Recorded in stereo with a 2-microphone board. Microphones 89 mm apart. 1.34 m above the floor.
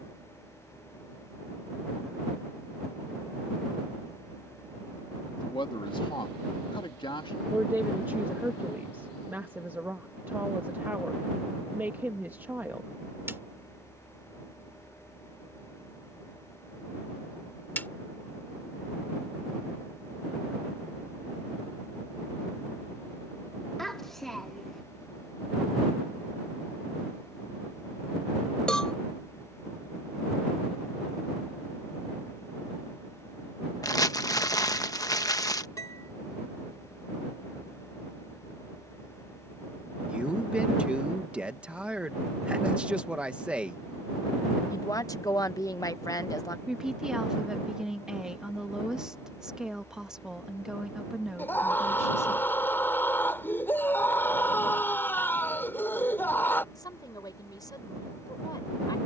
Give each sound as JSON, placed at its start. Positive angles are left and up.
{"t": 5.3, "sound": "a man speaking", "side_deg": 65}
{"t": 7.5, "sound": "a woman speaking", "side_deg": -20}
{"t": 13.3, "sound": "a snare drum", "side_deg": -25}
{"t": 17.8, "sound": "a snare drum", "side_deg": 20}
{"t": 23.8, "sound": "a child speaking", "side_deg": 5}
{"t": 28.7, "sound": "a cowbell", "side_deg": 10}
{"t": 33.8, "sound": "crumpling", "side_deg": 40}
{"t": 35.8, "sound": "a piano", "side_deg": 35}
{"t": 40.1, "sound": "a man speaking", "side_deg": -10}
{"t": 44.7, "sound": "a woman speaking", "side_deg": 40}
{"t": 46.7, "sound": "a woman speaking", "side_deg": -5}
{"t": 51.4, "sound": "a scream", "side_deg": 25}
{"t": 56.8, "sound": "a woman speaking", "side_deg": 45}